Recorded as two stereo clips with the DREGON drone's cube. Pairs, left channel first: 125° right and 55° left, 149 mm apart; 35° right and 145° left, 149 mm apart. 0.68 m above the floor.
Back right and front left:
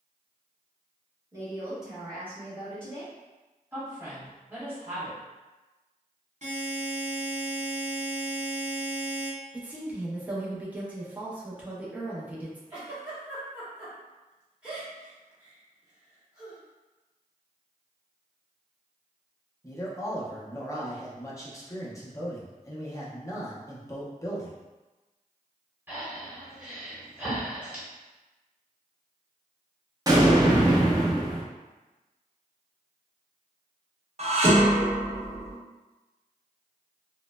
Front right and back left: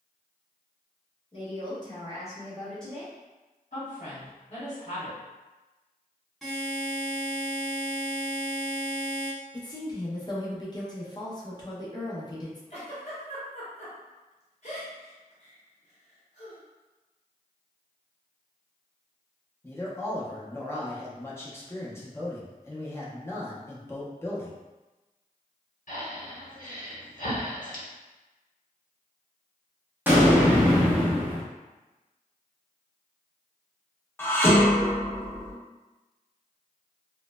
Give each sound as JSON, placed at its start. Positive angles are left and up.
{"t": 1.3, "sound": "a woman speaking", "azimuth_deg": -5, "distance_m": 1.2}
{"t": 3.7, "sound": "a woman speaking", "azimuth_deg": -20, "distance_m": 1.4}
{"t": 6.4, "sound": "a buzzer", "azimuth_deg": 50, "distance_m": 1.5}
{"t": 9.5, "sound": "a woman speaking", "azimuth_deg": -15, "distance_m": 0.5}
{"t": 12.7, "sound": "a giggle", "azimuth_deg": -25, "distance_m": 1.0}
{"t": 19.6, "sound": "a man speaking", "azimuth_deg": -85, "distance_m": 0.5}
{"t": 25.9, "sound": "breathing", "azimuth_deg": -20, "distance_m": 1.1}
{"t": 30.1, "sound": "an explosion", "azimuth_deg": 85, "distance_m": 0.6}
{"t": 34.2, "sound": "dishes clattering", "azimuth_deg": 35, "distance_m": 0.5}